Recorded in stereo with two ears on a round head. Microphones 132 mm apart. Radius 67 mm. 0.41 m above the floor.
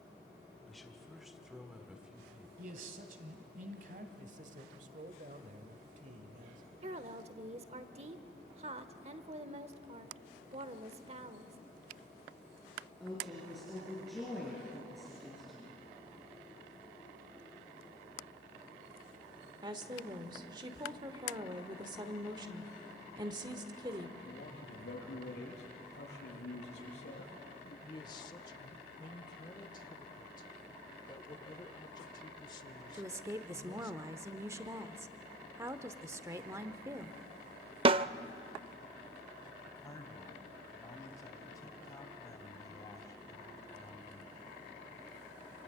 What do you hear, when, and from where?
0.7 s a man speaking: centre (ahead or behind), 1.8 m; by 2.5 s 10° right (ahead or behind), 1.9 m
2.6 s a man speaking: 55° right (ahead or behind), 2 m
4.2 s a man speaking: 55° right (ahead or behind), 1.4 m
6.8 s a woman speaking: 45° right (ahead or behind), 1.1 m
13.0 s a woman speaking: centre (ahead or behind), 5.5 m
19.6 s a woman speaking: 30° right (ahead or behind), 1.4 m
24.2 s a man speaking: 85° left, 8.5 m
27.9 s a man speaking: 30° left (ahead or behind), 1.2 m
32.9 s a woman speaking: 20° right (ahead or behind), 0.9 m
37.9 s a snare drum: 35° right (ahead or behind), 0.5 m
39.7 s a man speaking: 25° left (ahead or behind), 3 m